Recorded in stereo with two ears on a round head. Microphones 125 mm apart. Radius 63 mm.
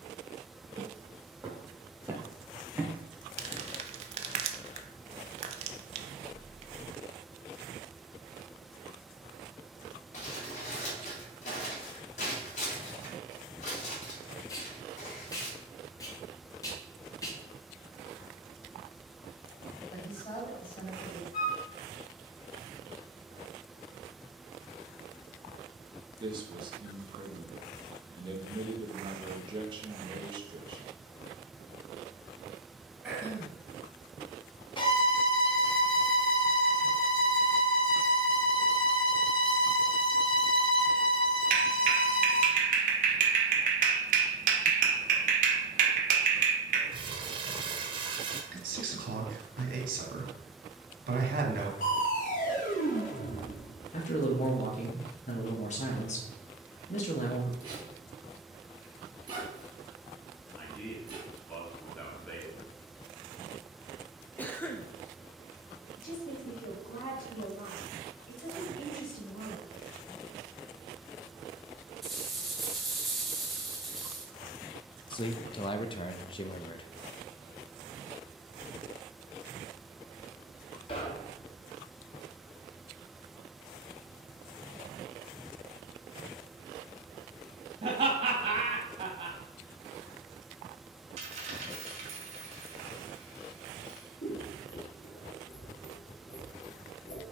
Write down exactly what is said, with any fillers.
This was incredible, and they admitted it without rejection or restriction. At six o'clock, I ate supper, but I had no. After a little more walking and a little more silence, Mister Lemmel. I did, but without fail. It just makes me feel glad to be alive. It's such an interesting world. Sleep till I return, she murmured.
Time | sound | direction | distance
0.8 | footsteps | 15° right (ahead or behind) | 1.8 m
3.4 | crumpling | 45° right (ahead or behind) | 0.8 m
10.1 | crumpling | 60° left (ahead or behind) | 3 m
14.5 | tape being pulled | 25° left (ahead or behind) | 1.2 m
19.9 | a woman speaking | 35° left (ahead or behind) | 2.5 m
21.3 | a flute | 55° left (ahead or behind) | 2.5 m
26.2 | a man speaking | 35° right (ahead or behind) | 1.3 m
33.0 | throat clearing | 10° right (ahead or behind) | 3.5 m
34.8 | a violin | 35° left (ahead or behind) | 1.1 m
41.5 | a clap | 65° right (ahead or behind) | 1.7 m
46.9 | crumpling | 35° right (ahead or behind) | 1.0 m
48.5 | a man speaking | 70° right (ahead or behind) | 2 m
51.8 | crushing | 60° left (ahead or behind) | 1.2 m
53.9 | a man speaking | 55° left (ahead or behind) | 1.6 m
57.6 | a zipper | 30° right (ahead or behind) | 3.5 m
60.5 | a man speaking | 10° left (ahead or behind) | 2.5 m
64.4 | a cough | 10° left (ahead or behind) | 0.8 m
66.0 | a woman speaking | 70° left (ahead or behind) | 3.5 m
72.0 | a rattle | centre (ahead or behind) | 1.4 m
75.1 | a man speaking | 35° left (ahead or behind) | 0.6 m
80.9 | knocking | 40° left (ahead or behind) | 1.7 m
87.8 | laughter | 40° right (ahead or behind) | 1.7 m
91.2 | a dropped coin | 50° right (ahead or behind) | 2 m
94.2 | scissors | 65° left (ahead or behind) | 1.7 m